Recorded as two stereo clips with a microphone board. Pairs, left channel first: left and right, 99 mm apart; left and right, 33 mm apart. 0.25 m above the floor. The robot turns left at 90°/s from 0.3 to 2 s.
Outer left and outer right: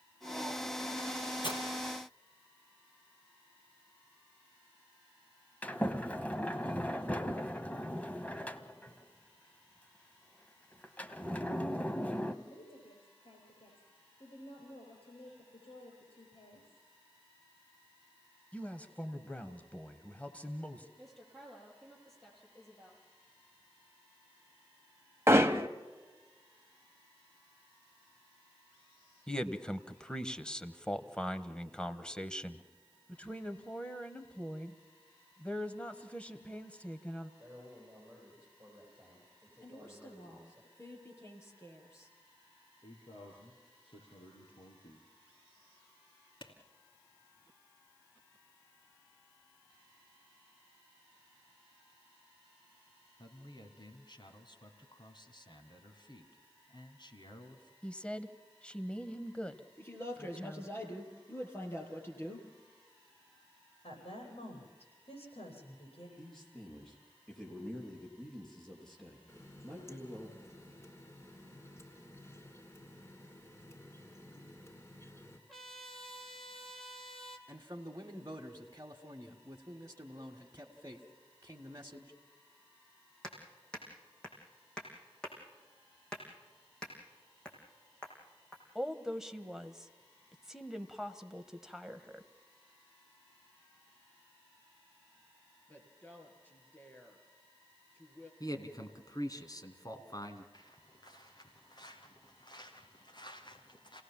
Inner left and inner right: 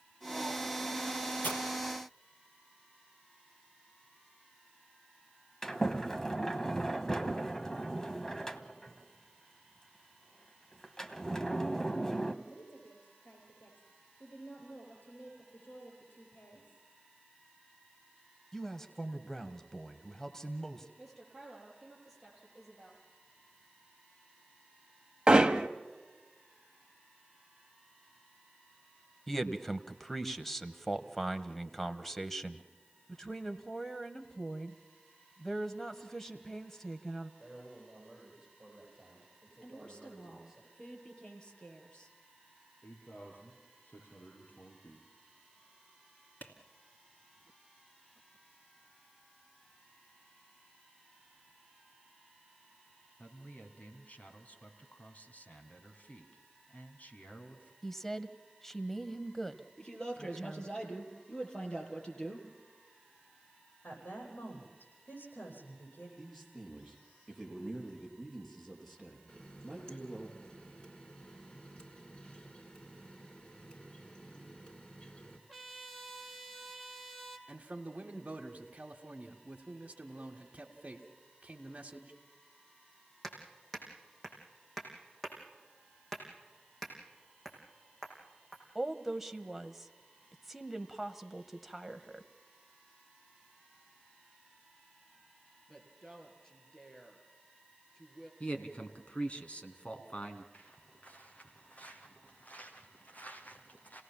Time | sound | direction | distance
1.4 | breaking glass | 55° left (ahead or behind) | 3.5 m
5.6 | a sliding door | 15° left (ahead or behind) | 1.2 m
12.4 | a woman speaking | 75° left (ahead or behind) | 5 m
18.5 | a man speaking | 15° left (ahead or behind) | 1.6 m
21.0 | a woman speaking | 5° left (ahead or behind) | 7 m
25.3 | hammering | 25° right (ahead or behind) | 1.1 m
29.3 | a man speaking | 10° left (ahead or behind) | 1.1 m
33.1 | a woman speaking | 15° left (ahead or behind) | 1.3 m
37.4 | a man speaking | 15° right (ahead or behind) | 10 m
39.6 | a woman speaking | 25° left (ahead or behind) | 6.5 m
42.8 | a man speaking | 65° left (ahead or behind) | 5 m
46.4 | a clap | 60° left (ahead or behind) | 3 m
53.2 | a man speaking | 50° left (ahead or behind) | 2.5 m
57.8 | a woman speaking | 10° left (ahead or behind) | 1.1 m
59.8 | a man speaking | 25° left (ahead or behind) | 5 m
63.8 | a woman speaking | 80° left | 9.5 m
66.2 | a man speaking | 5° left (ahead or behind) | 6 m
69.3 | a running tap | 25° left (ahead or behind) | 2 m
75.5 | a trumpet | centre (ahead or behind) | 2 m
77.5 | a man speaking | 30° right (ahead or behind) | 1.6 m
83.2 | hammering | 10° left (ahead or behind) | 5 m
88.8 | a woman speaking | 5° right (ahead or behind) | 1.2 m
95.7 | a woman speaking | 15° left (ahead or behind) | 5 m
98.4 | a man speaking | 40° left (ahead or behind) | 3 m
100.5 | footsteps | 45° left (ahead or behind) | 5 m